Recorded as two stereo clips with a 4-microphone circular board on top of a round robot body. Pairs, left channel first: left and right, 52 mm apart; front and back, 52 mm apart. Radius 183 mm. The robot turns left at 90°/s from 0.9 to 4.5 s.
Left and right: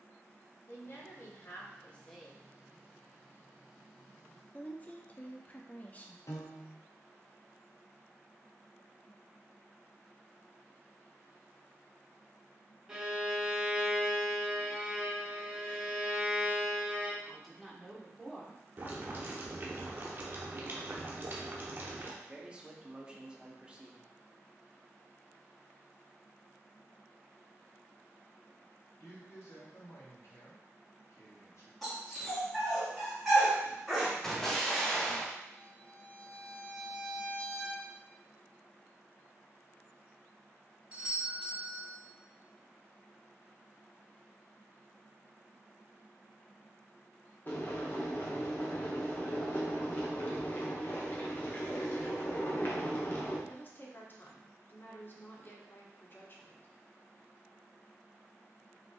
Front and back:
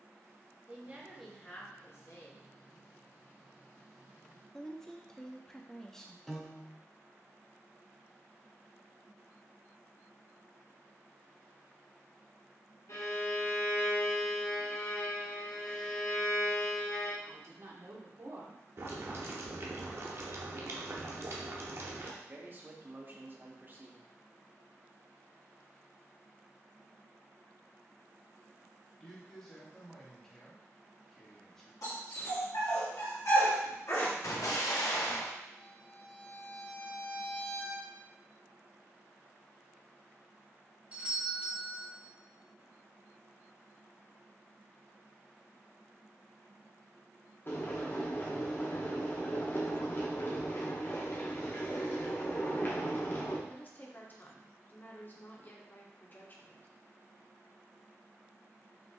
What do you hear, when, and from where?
0.7 s a woman speaking: 120° left, 1.5 m; by 2.5 s 20° right, 1.5 m
4.5 s a woman speaking: 70° left, 0.7 m
6.3 s a piano: 85° left, 1.0 m
12.9 s a violin: 15° right, 1.3 m
17.2 s a woman speaking: straight behind, 1.6 m
18.8 s boiling: 145° right, 0.7 m
22.2 s a man speaking: 155° right, 1.2 m
29.0 s a man speaking: 80° left, 2 m
31.8 s a dog barking: straight ahead, 2.5 m
34.2 s an explosion: 10° left, 1.0 m
35.6 s a violin: 20° left, 0.7 m
40.9 s a doorbell: 140° right, 1.4 m
47.5 s boiling: 40° left, 1.4 m
53.5 s a woman speaking: 45° left, 1.3 m